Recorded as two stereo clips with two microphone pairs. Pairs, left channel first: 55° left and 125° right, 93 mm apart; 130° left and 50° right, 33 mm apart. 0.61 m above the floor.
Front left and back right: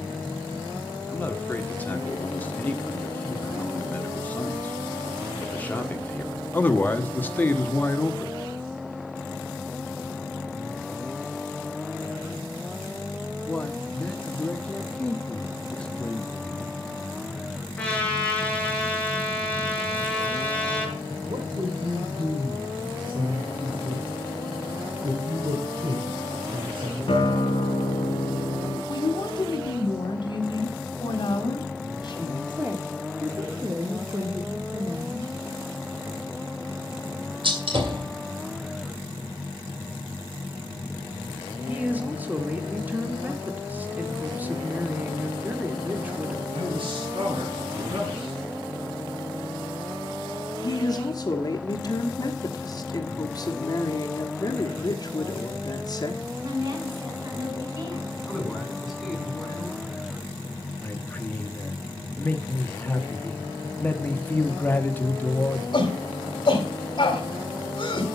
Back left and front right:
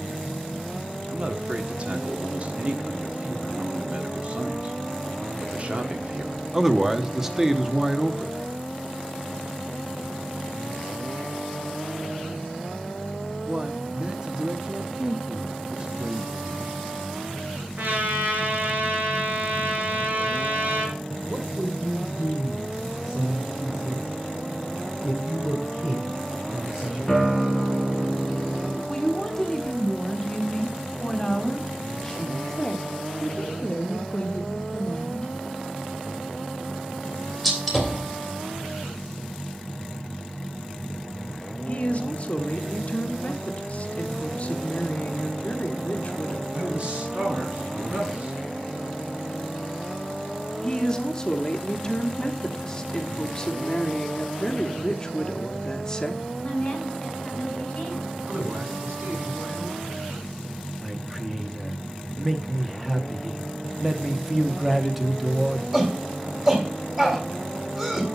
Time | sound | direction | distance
1.1 | a man speaking | 10° right | 1.5 m
6.5 | a man speaking | 10° left | 0.9 m
13.5 | a man speaking | 10° right | 0.8 m
17.8 | a trumpet | 25° right | 3 m
21.2 | a man speaking | 115° right | 1.9 m
27.1 | a guitar | 45° left | 1.7 m
28.9 | a woman speaking | 60° left | 1.9 m
32.5 | a woman speaking | straight behind | 1.4 m
37.4 | a gunshot | 140° right | 2.5 m
41.7 | a woman speaking | 165° left | 1.2 m
46.5 | a man speaking | 100° right | 5.5 m
50.6 | a woman speaking | 70° left | 1.2 m
56.4 | a woman speaking | 175° right | 3.5 m
58.2 | a man speaking | 40° right | 6.5 m
60.8 | a man speaking | 30° left | 0.9 m
65.7 | a shout | 20° left | 3 m